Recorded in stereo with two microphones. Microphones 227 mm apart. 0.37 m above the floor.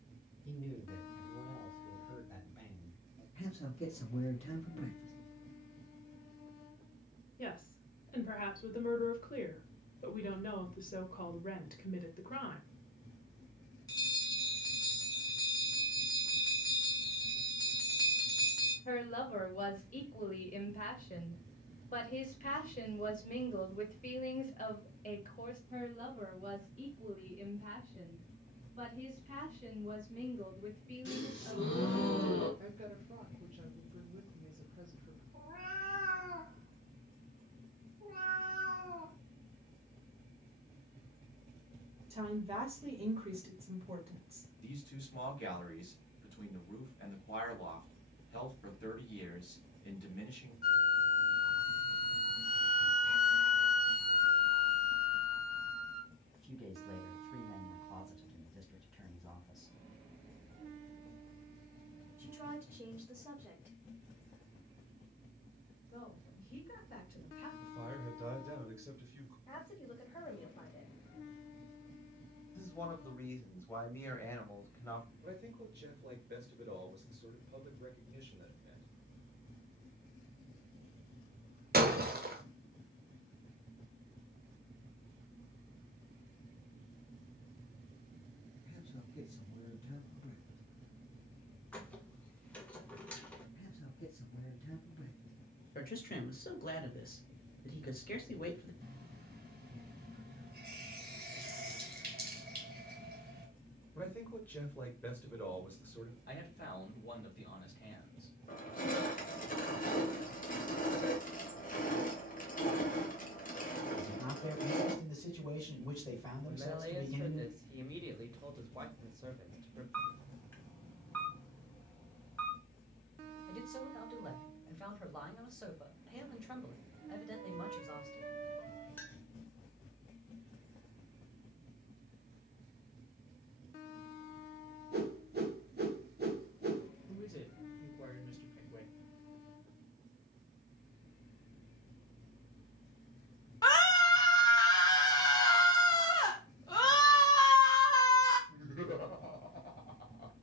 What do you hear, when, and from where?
0.5 s a man speaking: 10° left (ahead or behind), 2.5 m
3.4 s a man speaking: 30° left (ahead or behind), 1.8 m
7.4 s a woman speaking: 40° left (ahead or behind), 1.0 m
13.9 s a bell: 15° left (ahead or behind), 1.1 m
18.9 s a woman speaking: 35° left (ahead or behind), 1.2 m
25.7 s a woman speaking: 30° right (ahead or behind), 1.8 m
31.1 s a gasp: 55° left (ahead or behind), 2.5 m
32.6 s a woman speaking: 35° right (ahead or behind), 1.0 m
35.3 s a cat meowing: 40° right (ahead or behind), 1.2 m
42.1 s a woman speaking: 25° right (ahead or behind), 1.6 m
44.6 s a man speaking: 50° left (ahead or behind), 1.8 m
50.6 s a flute: 40° left (ahead or behind), 0.7 m
56.3 s a man speaking: centre (ahead or behind), 2.5 m
62.2 s a woman speaking: 10° right (ahead or behind), 1.7 m
65.9 s a woman speaking: 40° left (ahead or behind), 2.5 m
67.6 s a man speaking: 15° right (ahead or behind), 1.4 m
69.5 s a woman speaking: 25° left (ahead or behind), 1.7 m
72.5 s a man speaking: 10° left (ahead or behind), 1.4 m
75.2 s a man speaking: 45° right (ahead or behind), 1.6 m
81.7 s breaking glass: 45° right (ahead or behind), 0.7 m
88.7 s a man speaking: 30° left (ahead or behind), 2 m
91.7 s a squeak: 5° left (ahead or behind), 0.9 m
93.5 s a man speaking: 65° left (ahead or behind), 1.8 m
95.8 s a man speaking: 40° left (ahead or behind), 1.2 m
98.8 s a running tap: 40° right (ahead or behind), 1.3 m
103.9 s a man speaking: 10° left (ahead or behind), 1.3 m
106.3 s a man speaking: 45° left (ahead or behind), 2.0 m
108.5 s crushing: 35° left (ahead or behind), 0.9 m
114.0 s a man speaking: 15° left (ahead or behind), 2 m
116.5 s a man speaking: 15° right (ahead or behind), 1.1 m
119.9 s a camera shutter: 10° left (ahead or behind), 1.4 m
123.5 s a man speaking: 5° left (ahead or behind), 1.5 m
127.3 s a flute: 30° right (ahead or behind), 0.6 m
129.0 s a clink: 10° left (ahead or behind), 0.7 m
134.9 s a whoosh: 45° right (ahead or behind), 0.8 m
137.1 s a man speaking: 15° left (ahead or behind), 1.2 m
143.6 s a scream: 15° left (ahead or behind), 0.8 m
148.5 s laughter: 45° left (ahead or behind), 1.6 m